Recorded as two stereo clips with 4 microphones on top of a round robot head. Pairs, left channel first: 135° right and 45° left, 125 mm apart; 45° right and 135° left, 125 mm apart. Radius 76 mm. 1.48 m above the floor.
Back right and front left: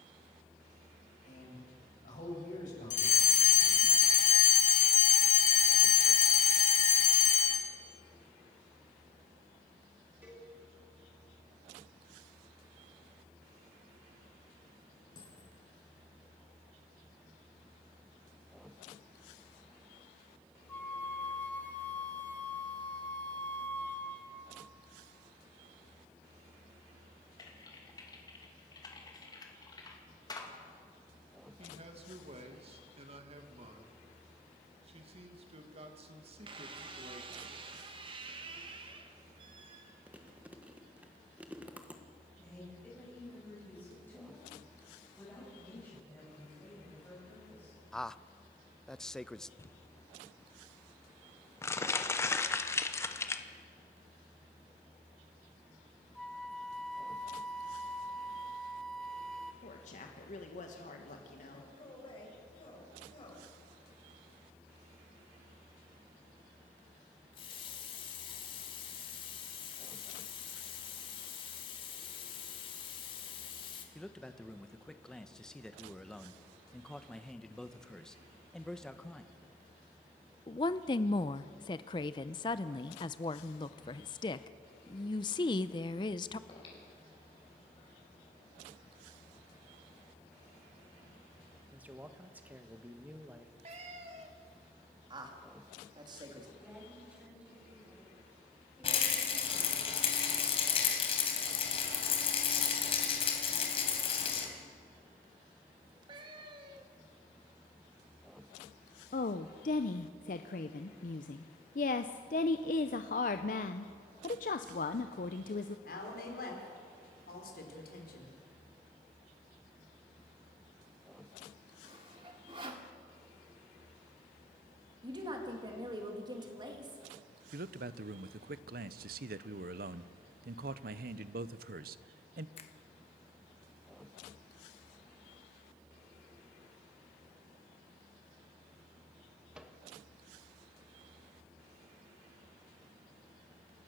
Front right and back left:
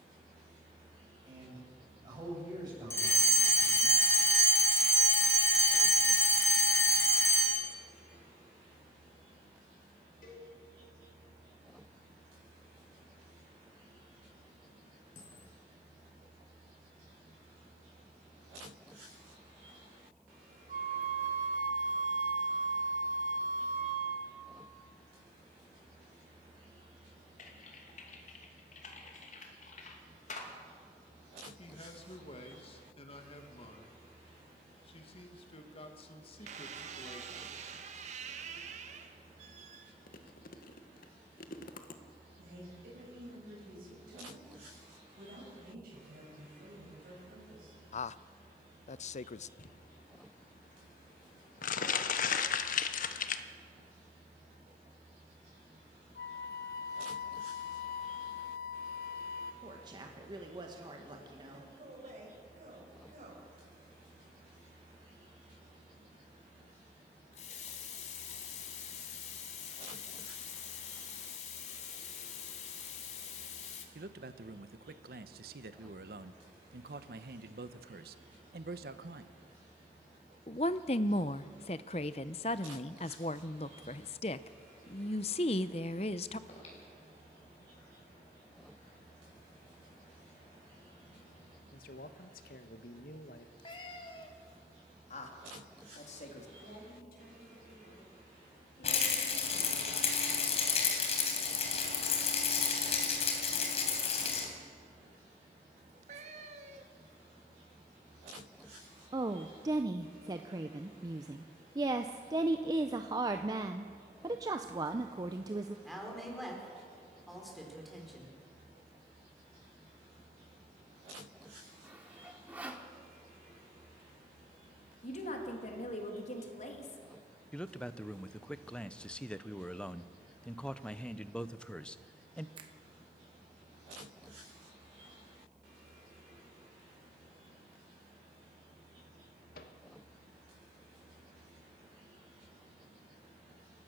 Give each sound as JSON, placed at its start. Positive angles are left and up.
{"t": 1.2, "sound": "a man speaking", "azimuth_deg": -165, "distance_m": 9.0}
{"t": 2.9, "sound": "a fire alarm", "azimuth_deg": -115, "distance_m": 3.0}
{"t": 10.2, "sound": "a cowbell", "azimuth_deg": -30, "distance_m": 7.5}
{"t": 15.2, "sound": "a dropped coin", "azimuth_deg": -80, "distance_m": 5.5}
{"t": 20.7, "sound": "a flute", "azimuth_deg": 150, "distance_m": 1.7}
{"t": 27.4, "sound": "typing on a keyboard", "azimuth_deg": -75, "distance_m": 2.5}
{"t": 31.6, "sound": "a man speaking", "azimuth_deg": 0, "distance_m": 1.9}
{"t": 36.5, "sound": "a squeak", "azimuth_deg": 100, "distance_m": 1.3}
{"t": 40.1, "sound": "chewing", "azimuth_deg": -35, "distance_m": 1.4}
{"t": 42.4, "sound": "a woman speaking", "azimuth_deg": 150, "distance_m": 7.0}
{"t": 47.9, "sound": "a man speaking", "azimuth_deg": -50, "distance_m": 0.5}
{"t": 49.6, "sound": "crumpling", "azimuth_deg": -65, "distance_m": 1.0}
{"t": 56.1, "sound": "a flute", "azimuth_deg": -50, "distance_m": 0.9}
{"t": 59.6, "sound": "a woman speaking", "azimuth_deg": -165, "distance_m": 1.6}
{"t": 61.5, "sound": "a man speaking", "azimuth_deg": 170, "distance_m": 6.5}
{"t": 67.3, "sound": "a running tap", "azimuth_deg": -85, "distance_m": 1.9}
{"t": 74.0, "sound": "a man speaking", "azimuth_deg": 140, "distance_m": 1.0}
{"t": 80.5, "sound": "a woman speaking", "azimuth_deg": -85, "distance_m": 0.6}
{"t": 86.5, "sound": "breathing", "azimuth_deg": -85, "distance_m": 6.0}
{"t": 91.7, "sound": "a man speaking", "azimuth_deg": -30, "distance_m": 1.3}
{"t": 93.6, "sound": "a cat meowing", "azimuth_deg": 5, "distance_m": 1.7}
{"t": 95.1, "sound": "a man speaking", "azimuth_deg": -10, "distance_m": 3.0}
{"t": 96.6, "sound": "a woman speaking", "azimuth_deg": -35, "distance_m": 8.0}
{"t": 98.8, "sound": "a rattle", "azimuth_deg": -90, "distance_m": 3.0}
{"t": 105.8, "sound": "a cat meowing", "azimuth_deg": 100, "distance_m": 1.3}
{"t": 109.1, "sound": "a woman speaking", "azimuth_deg": -160, "distance_m": 0.6}
{"t": 115.8, "sound": "a woman speaking", "azimuth_deg": -135, "distance_m": 4.5}
{"t": 121.8, "sound": "sawing", "azimuth_deg": 65, "distance_m": 1.1}
{"t": 125.0, "sound": "a woman speaking", "azimuth_deg": -10, "distance_m": 3.0}
{"t": 127.5, "sound": "a man speaking", "azimuth_deg": 40, "distance_m": 0.6}
{"t": 132.6, "sound": "a finger snap", "azimuth_deg": -175, "distance_m": 0.9}
{"t": 139.6, "sound": "a microwave", "azimuth_deg": -40, "distance_m": 1.4}